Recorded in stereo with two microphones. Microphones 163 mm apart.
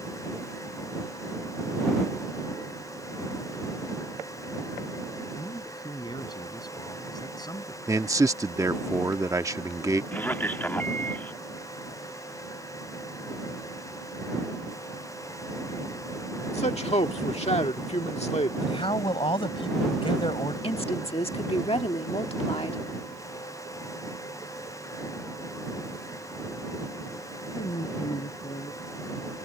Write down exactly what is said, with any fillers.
They insisted, therefore, that I should engage. Such hopes were shattered a few minutes later. But how will all the people who give their orders? Instances could be readily multiplied.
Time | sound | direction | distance
5.3 | a man speaking | 25° left (ahead or behind) | ?
7.9 | a man speaking | 20° right (ahead or behind) | ?
10.1 | a man speaking | 10° left (ahead or behind) | ?
16.5 | a man speaking | 40° left (ahead or behind) | ?
18.6 | a man speaking | 35° left (ahead or behind) | ?
20.6 | a woman speaking | 35° left (ahead or behind) | ?
27.5 | a woman speaking | 45° left (ahead or behind) | ?